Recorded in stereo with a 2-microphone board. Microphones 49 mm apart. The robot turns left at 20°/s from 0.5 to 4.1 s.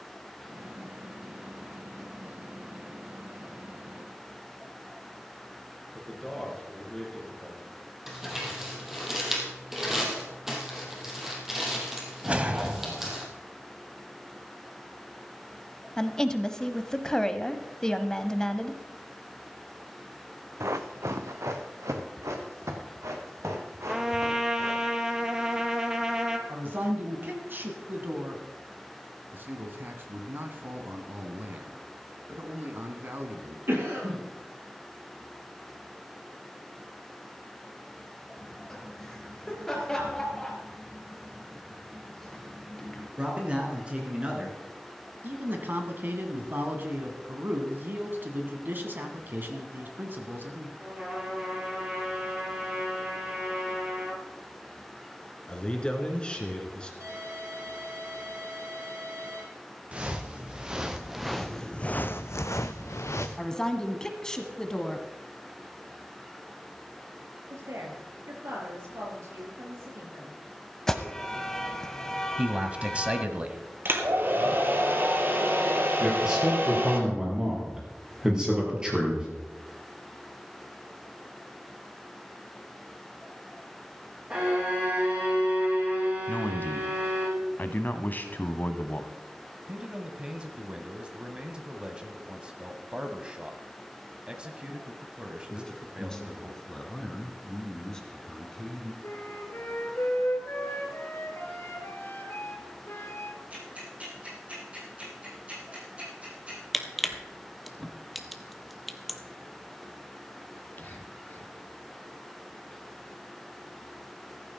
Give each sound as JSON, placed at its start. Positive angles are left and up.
{"t": 6.0, "sound": "a man speaking", "side_deg": 5, "distance_m": 6.0}
{"t": 8.1, "sound": "crumpling", "side_deg": -10, "distance_m": 4.5}
{"t": 12.2, "sound": "a whoosh", "side_deg": -25, "distance_m": 1.3}
{"t": 16.0, "sound": "a woman speaking", "side_deg": 15, "distance_m": 0.9}
{"t": 20.6, "sound": "running footsteps", "side_deg": -70, "distance_m": 1.1}
{"t": 23.9, "sound": "a trumpet", "side_deg": -10, "distance_m": 1.2}
{"t": 26.5, "sound": "a woman speaking", "side_deg": -45, "distance_m": 2.0}
{"t": 29.3, "sound": "a man speaking", "side_deg": -45, "distance_m": 1.9}
{"t": 33.7, "sound": "a cough", "side_deg": -55, "distance_m": 6.5}
{"t": 38.4, "sound": "laughter", "side_deg": 10, "distance_m": 5.0}
{"t": 43.2, "sound": "a man speaking", "side_deg": -25, "distance_m": 3.0}
{"t": 45.2, "sound": "a man speaking", "side_deg": -45, "distance_m": 2.0}
{"t": 50.8, "sound": "a trumpet", "side_deg": -20, "distance_m": 4.5}
{"t": 55.5, "sound": "a man speaking", "side_deg": 20, "distance_m": 2.5}
{"t": 57.0, "sound": "a ringtone", "side_deg": -80, "distance_m": 4.0}
{"t": 59.9, "sound": "footsteps", "side_deg": -25, "distance_m": 2.5}
{"t": 63.4, "sound": "a woman speaking", "side_deg": 15, "distance_m": 1.5}
{"t": 67.5, "sound": "a woman speaking", "side_deg": -70, "distance_m": 4.0}
{"t": 70.9, "sound": "an alarm", "side_deg": 10, "distance_m": 1.2}
{"t": 72.4, "sound": "a man speaking", "side_deg": -25, "distance_m": 1.0}
{"t": 73.8, "sound": "a hair dryer", "side_deg": -45, "distance_m": 1.8}
{"t": 76.0, "sound": "a man speaking", "side_deg": -15, "distance_m": 5.5}
{"t": 84.3, "sound": "a violin", "side_deg": -30, "distance_m": 5.0}
{"t": 86.3, "sound": "a man speaking", "side_deg": 40, "distance_m": 1.2}
{"t": 89.7, "sound": "a man speaking", "side_deg": -20, "distance_m": 1.4}
{"t": 95.5, "sound": "a man speaking", "side_deg": 15, "distance_m": 2.5}
{"t": 99.0, "sound": "a flute", "side_deg": 55, "distance_m": 2.0}
{"t": 103.5, "sound": "ticking", "side_deg": -30, "distance_m": 8.0}
{"t": 106.7, "sound": "crushing", "side_deg": 0, "distance_m": 1.2}
{"t": 110.5, "sound": "whispering", "side_deg": 45, "distance_m": 2.0}